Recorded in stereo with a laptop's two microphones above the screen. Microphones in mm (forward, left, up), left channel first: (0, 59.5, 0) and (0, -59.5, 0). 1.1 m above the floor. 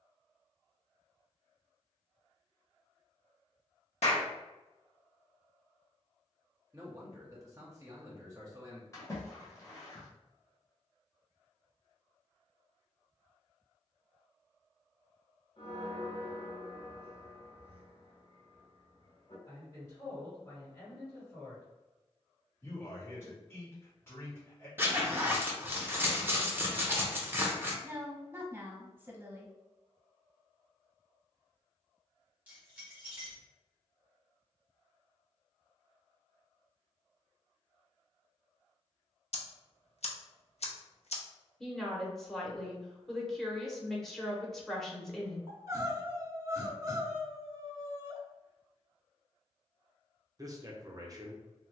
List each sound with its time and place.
4.0 s a clap: 70° left (ahead or behind), 1.0 m
6.7 s a man speaking: 30° right (ahead or behind), 0.7 m
8.9 s a splash: 25° left (ahead or behind), 0.8 m
15.6 s a bell: 45° left (ahead or behind), 1.2 m
19.5 s a man speaking: 25° left (ahead or behind), 1.8 m
22.6 s a man speaking: 20° left (ahead or behind), 1.6 m
24.8 s a zipper: 20° right (ahead or behind), 0.6 m
27.8 s a woman speaking: 20° right (ahead or behind), 1.0 m
32.5 s keys jangling: 15° right (ahead or behind), 1.4 m
39.3 s ticking: 65° left (ahead or behind), 0.6 m
41.6 s a woman speaking: centre (ahead or behind), 0.8 m
45.5 s crying: 30° right (ahead or behind), 1.0 m
50.4 s a man speaking: 35° right (ahead or behind), 0.5 m